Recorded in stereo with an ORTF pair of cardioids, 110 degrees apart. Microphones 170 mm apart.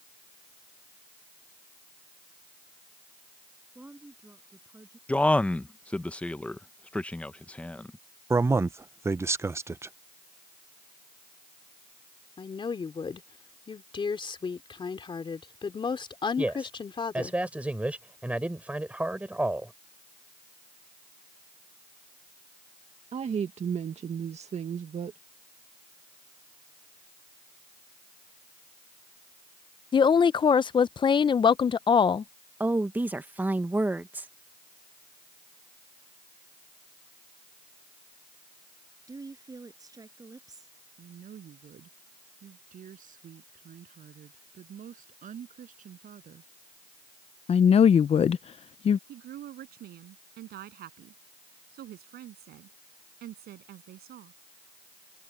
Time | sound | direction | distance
3.8 | a woman speaking | 10° right | ?
5.1 | a man speaking | 5° left | ?
8.3 | a man speaking | 15° right | ?
12.4 | a woman speaking | 30° left | ?
16.4 | a man speaking | 10° right | ?
23.1 | a woman speaking | 40° right | ?
29.9 | a woman speaking | 30° left | ?
32.6 | a woman speaking | 10° right | ?
39.1 | a woman speaking | 20° right | ?
41.0 | a woman speaking | 50° right | ?
47.5 | a woman speaking | 35° left | ?
49.1 | a woman speaking | 65° right | ?